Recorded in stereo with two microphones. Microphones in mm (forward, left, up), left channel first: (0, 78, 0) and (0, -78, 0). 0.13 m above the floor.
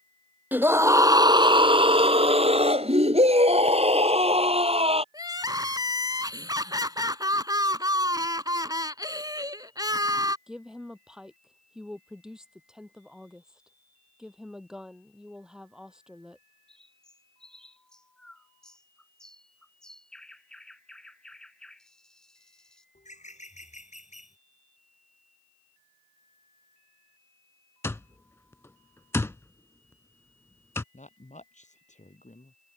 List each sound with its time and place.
0.5 s a scream: 10° right (ahead or behind); by 5.0 s 40° right (ahead or behind)
5.1 s crying: 25° right (ahead or behind)
10.5 s a woman speaking: 5° right (ahead or behind)
16.7 s a bird: 5° left (ahead or behind)
22.9 s a bird: 50° left (ahead or behind)
27.8 s an alarm clock: 15° left (ahead or behind)
30.9 s a woman speaking: 50° left (ahead or behind)